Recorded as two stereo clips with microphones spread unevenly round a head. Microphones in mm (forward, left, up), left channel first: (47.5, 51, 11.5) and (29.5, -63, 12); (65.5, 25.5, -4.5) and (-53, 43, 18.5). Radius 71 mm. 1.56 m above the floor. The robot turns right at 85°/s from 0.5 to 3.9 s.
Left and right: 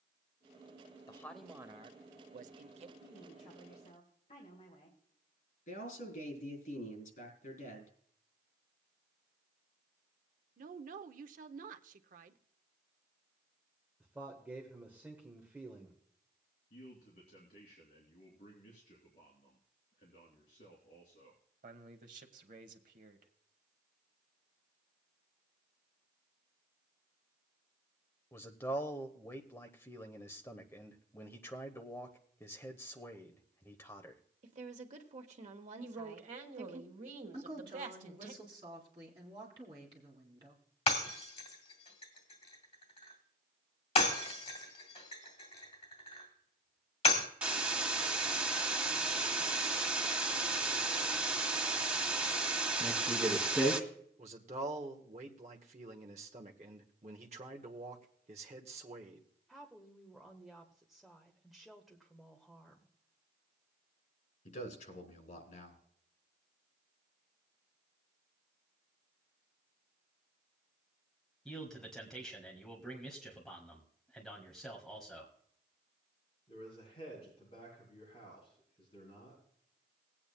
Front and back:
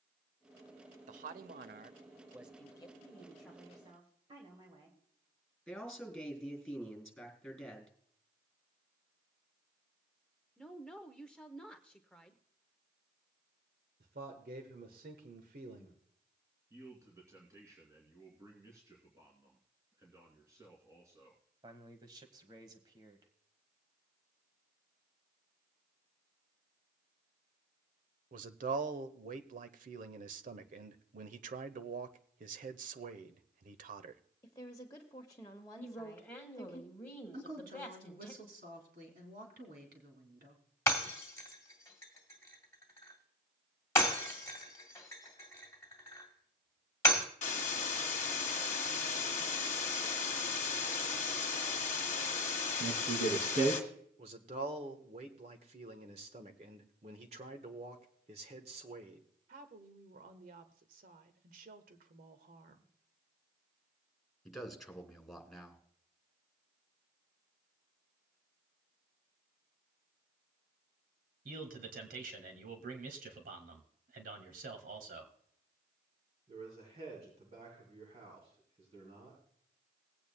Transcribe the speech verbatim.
The haughty monarch was incapable. Please suffer yourself. I know my way. They also gave the Athenians back their dead. No, no, you shall not, she cried. The thought gave him a sinking feeling. Yield to the temptation, and you will bring mischief upon them, and on yourself also. Finally, the ship's rays appeared. It was a dull, weight-like feeling in his stomach, and when he tried to walk, his head swayed, and he tottered. If there is a good fortune on one he side, wrote annually can... reams Uncle of the John best whistled t- softly and walked away to the window. Next we get a steak. It was a dull, weight-like feeling in his stomach, and when he tried to walk, his head swayed. Happily, we were on the opposite side and sheltered from all harm. He does trouble me a lot now. Yield to the temptation, and you will bring mischief upon them, and on yourself also. There is a hedge at the back of your house, is there not?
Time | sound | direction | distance
1.1 | a man speaking | 145° left | 0.7 m
3.0 | a woman speaking | 45° left | 2.5 m
5.7 | a man speaking | 80° left | 4 m
10.6 | a woman speaking | 95° right | 0.7 m
14.0 | a man speaking | straight behind | 1.2 m
16.7 | a man speaking | 105° left | 2.5 m
21.6 | a man speaking | 125° right | 1.1 m
28.3 | a man speaking | 155° left | 0.8 m
34.4 | a woman speaking | 80° right | 1.3 m
35.8 | a woman speaking | 85° right | 1.5 m
37.3 | a woman speaking | 160° right | 3 m
40.9 | breaking glass | 65° left | 2 m
47.4 | a hiss | 25° right | 1.5 m
52.8 | a man speaking | 170° left | 2 m
54.2 | a man speaking | 145° right | 1.2 m
59.5 | a woman speaking | 170° left | 1.2 m
64.5 | a man speaking | 80° left | 2.5 m
71.5 | a man speaking | 165° left | 1.7 m
76.5 | a man speaking | 135° left | 7.5 m